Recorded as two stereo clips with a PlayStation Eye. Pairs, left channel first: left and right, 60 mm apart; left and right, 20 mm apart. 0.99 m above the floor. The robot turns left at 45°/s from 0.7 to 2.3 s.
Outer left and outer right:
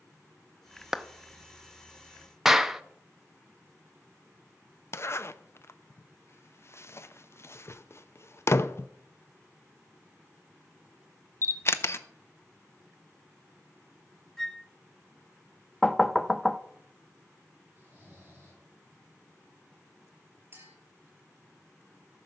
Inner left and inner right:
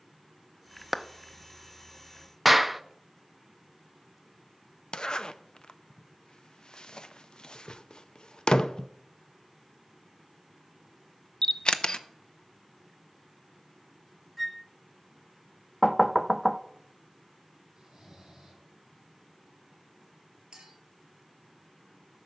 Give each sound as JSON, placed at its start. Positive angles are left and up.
{"t": 0.9, "sound": "a clap", "side_deg": -10, "distance_m": 0.6}
{"t": 2.5, "sound": "a clap", "side_deg": -5, "distance_m": 0.6}
{"t": 4.9, "sound": "a zipper", "side_deg": 45, "distance_m": 0.5}
{"t": 11.4, "sound": "a camera shutter", "side_deg": 45, "distance_m": 0.7}
{"t": 14.4, "sound": "a flute", "side_deg": 10, "distance_m": 0.5}
{"t": 15.8, "sound": "knocking", "side_deg": 5, "distance_m": 0.5}
{"t": 17.8, "sound": "snoring", "side_deg": -30, "distance_m": 9.0}
{"t": 20.5, "sound": "a clink", "side_deg": -40, "distance_m": 4.5}